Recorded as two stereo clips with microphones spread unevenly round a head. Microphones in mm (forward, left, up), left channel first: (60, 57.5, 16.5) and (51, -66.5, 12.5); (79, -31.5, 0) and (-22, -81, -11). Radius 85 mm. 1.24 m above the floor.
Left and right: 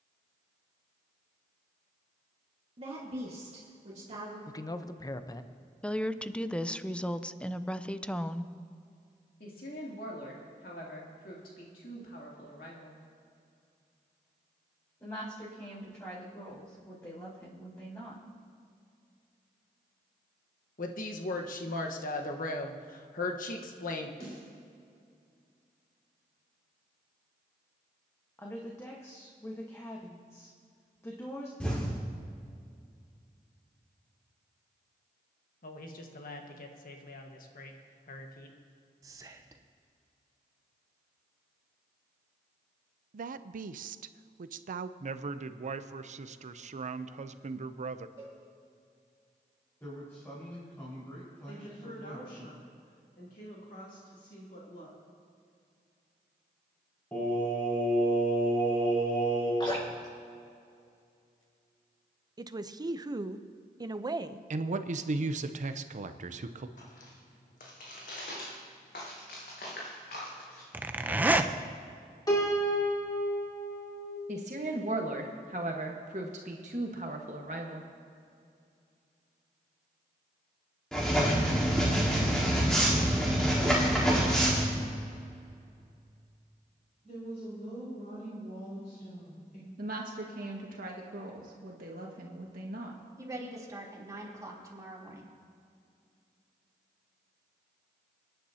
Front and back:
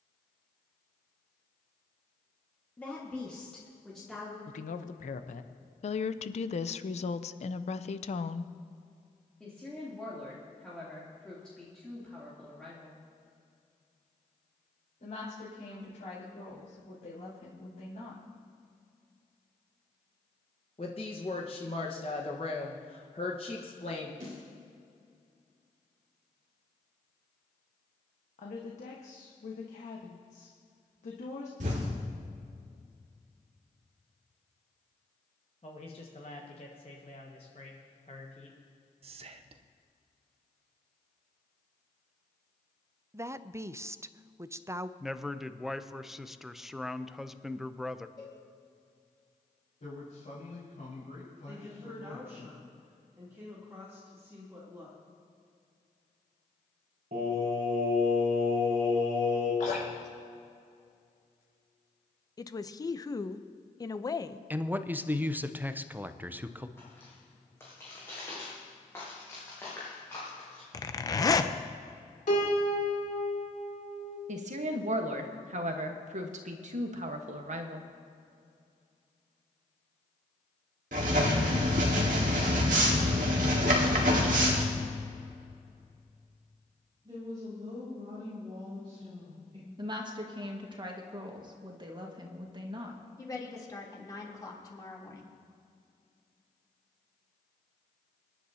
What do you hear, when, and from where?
2.8 s a woman speaking: 50° right, 1.6 m; by 4.4 s 60° right, 3 m
4.5 s a man speaking: 25° left, 0.8 m
5.8 s a woman speaking: 5° left, 0.6 m
9.4 s a woman speaking: 110° left, 3 m
15.0 s a woman speaking: 25° left, 5.5 m
20.8 s a woman speaking: 85° left, 1.2 m
24.2 s a snare drum: 145° left, 5 m
28.4 s a woman speaking: 15° left, 1.4 m
31.6 s an explosion: 170° left, 1.5 m
35.6 s a man speaking: 85° left, 1.5 m
39.0 s whispering: 160° right, 0.7 m
43.1 s a woman speaking: 85° right, 0.5 m
45.0 s a man speaking: 70° right, 0.7 m
48.2 s a cowbell: 30° right, 5.5 m
49.8 s a man speaking: 15° left, 5 m
51.5 s a woman speaking: 130° left, 3 m
57.1 s singing: 165° left, 5.5 m
59.6 s dripping: 40° left, 5.5 m
62.4 s a woman speaking: 35° right, 0.8 m
64.5 s a man speaking: 85° right, 0.7 m
66.8 s footsteps: 95° left, 2.5 m; by 70.6 s 100° left, 5 m
70.7 s a zipper: 25° right, 0.7 m
72.3 s a piano: 25° left, 2.5 m
74.3 s a woman speaking: 145° right, 1.4 m
80.9 s writing: 170° left, 1.6 m
87.0 s a woman speaking: 140° left, 5.5 m
89.8 s a woman speaking: 105° right, 1.8 m
93.2 s a woman speaking: 30° right, 3.5 m